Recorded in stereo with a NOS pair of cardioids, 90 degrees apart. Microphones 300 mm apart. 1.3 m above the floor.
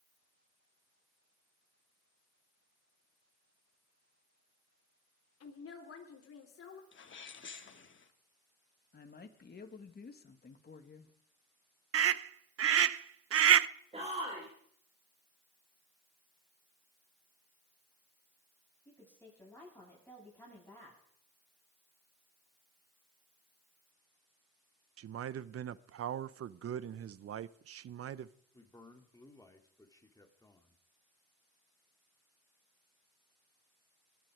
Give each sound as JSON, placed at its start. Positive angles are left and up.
{"t": 5.4, "sound": "a woman speaking", "azimuth_deg": 50, "distance_m": 3.5}
{"t": 6.9, "sound": "a sneeze", "azimuth_deg": 40, "distance_m": 3.0}
{"t": 8.9, "sound": "a woman speaking", "azimuth_deg": 35, "distance_m": 2.0}
{"t": 11.9, "sound": "a scream", "azimuth_deg": -50, "distance_m": 0.9}
{"t": 13.9, "sound": "a shout", "azimuth_deg": -20, "distance_m": 4.5}
{"t": 18.9, "sound": "a woman speaking", "azimuth_deg": 5, "distance_m": 9.5}
{"t": 25.0, "sound": "a man speaking", "azimuth_deg": -50, "distance_m": 0.8}
{"t": 28.5, "sound": "a man speaking", "azimuth_deg": 10, "distance_m": 2.5}